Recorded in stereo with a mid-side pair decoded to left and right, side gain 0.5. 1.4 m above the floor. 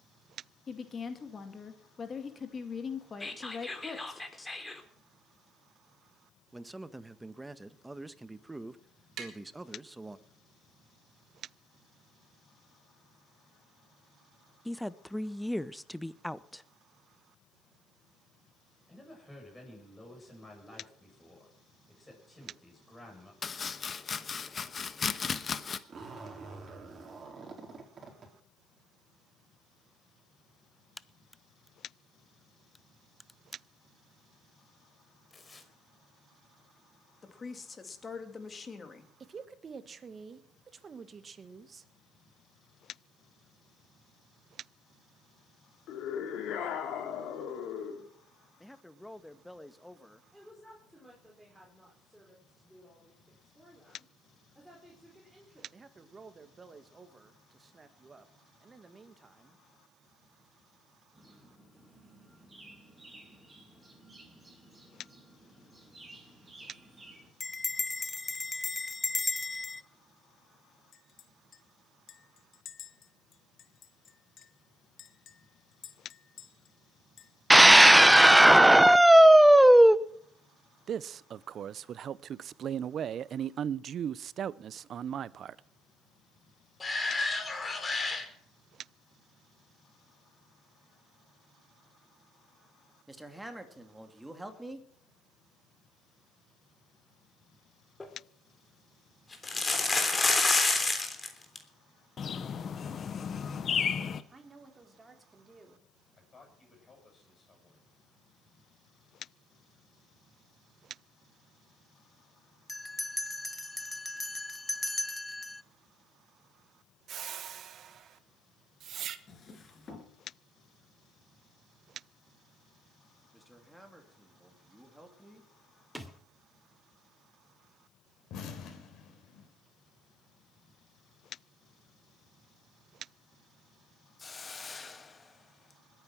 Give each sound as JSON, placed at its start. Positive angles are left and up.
{"t": 0.7, "sound": "a woman speaking", "azimuth_deg": 35, "distance_m": 2.0}
{"t": 3.2, "sound": "whispering", "azimuth_deg": 15, "distance_m": 4.0}
{"t": 6.5, "sound": "a man speaking", "azimuth_deg": -15, "distance_m": 1.1}
{"t": 9.2, "sound": "tapping", "azimuth_deg": -65, "distance_m": 3.5}
{"t": 14.7, "sound": "a woman speaking", "azimuth_deg": 0, "distance_m": 0.8}
{"t": 18.9, "sound": "a woman speaking", "azimuth_deg": 5, "distance_m": 8.0}
{"t": 23.4, "sound": "chopping", "azimuth_deg": 35, "distance_m": 1.1}
{"t": 25.9, "sound": "a zipper", "azimuth_deg": -40, "distance_m": 4.0}
{"t": 31.0, "sound": "a crack", "azimuth_deg": 5, "distance_m": 0.5}
{"t": 35.3, "sound": "tearing paper", "azimuth_deg": 20, "distance_m": 3.0}
{"t": 37.2, "sound": "a woman speaking", "azimuth_deg": 30, "distance_m": 3.0}
{"t": 39.2, "sound": "a woman speaking", "azimuth_deg": -40, "distance_m": 1.5}
{"t": 45.9, "sound": "a scream", "azimuth_deg": 65, "distance_m": 3.5}
{"t": 48.6, "sound": "a man speaking", "azimuth_deg": 5, "distance_m": 1.3}
{"t": 50.3, "sound": "a woman speaking", "azimuth_deg": 0, "distance_m": 5.0}
{"t": 55.7, "sound": "a man speaking", "azimuth_deg": -30, "distance_m": 2.0}
{"t": 61.1, "sound": "a bird", "azimuth_deg": -20, "distance_m": 8.0}
{"t": 67.4, "sound": "a bell", "azimuth_deg": 20, "distance_m": 0.7}
{"t": 70.9, "sound": "a clink", "azimuth_deg": 50, "distance_m": 1.6}
{"t": 77.5, "sound": "a scream", "azimuth_deg": -10, "distance_m": 0.9}
{"t": 80.9, "sound": "a man speaking", "azimuth_deg": -55, "distance_m": 0.6}
{"t": 86.8, "sound": "a shout", "azimuth_deg": 25, "distance_m": 5.0}
{"t": 93.1, "sound": "a man speaking", "azimuth_deg": -10, "distance_m": 2.5}
{"t": 98.0, "sound": "crumpling", "azimuth_deg": 20, "distance_m": 3.5}
{"t": 102.2, "sound": "a bird", "azimuth_deg": 45, "distance_m": 1.1}
{"t": 104.3, "sound": "a woman speaking", "azimuth_deg": -20, "distance_m": 4.0}
{"t": 106.2, "sound": "a man speaking", "azimuth_deg": 30, "distance_m": 8.0}
{"t": 112.7, "sound": "a bell", "azimuth_deg": 5, "distance_m": 0.6}
{"t": 117.1, "sound": "a whoosh", "azimuth_deg": -55, "distance_m": 1.1}
{"t": 119.3, "sound": "a drawer", "azimuth_deg": 35, "distance_m": 4.5}
{"t": 123.3, "sound": "a man speaking", "azimuth_deg": -5, "distance_m": 3.0}
{"t": 126.0, "sound": "a thud", "azimuth_deg": -5, "distance_m": 2.5}
{"t": 128.3, "sound": "an explosion", "azimuth_deg": 65, "distance_m": 3.5}
{"t": 134.2, "sound": "a hiss", "azimuth_deg": 25, "distance_m": 1.3}